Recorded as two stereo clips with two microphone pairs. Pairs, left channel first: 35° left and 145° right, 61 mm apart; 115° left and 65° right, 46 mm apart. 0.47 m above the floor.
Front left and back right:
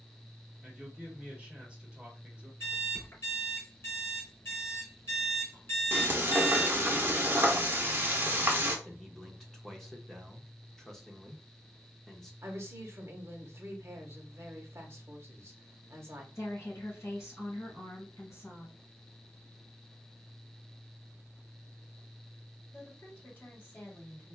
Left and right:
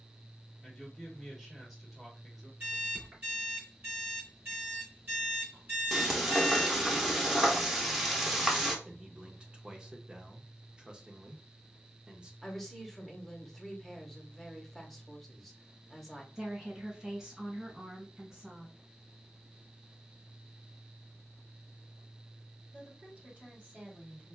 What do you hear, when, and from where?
0.6 s a man speaking: 160° right, 1.4 m
2.6 s an alarm clock: 15° right, 2 m
5.9 s frying: 150° right, 0.8 m
8.8 s a man speaking: 40° right, 0.7 m
12.4 s a woman speaking: 160° right, 1.0 m
16.4 s a woman speaking: 10° left, 2.5 m
22.7 s a woman speaking: 15° right, 2 m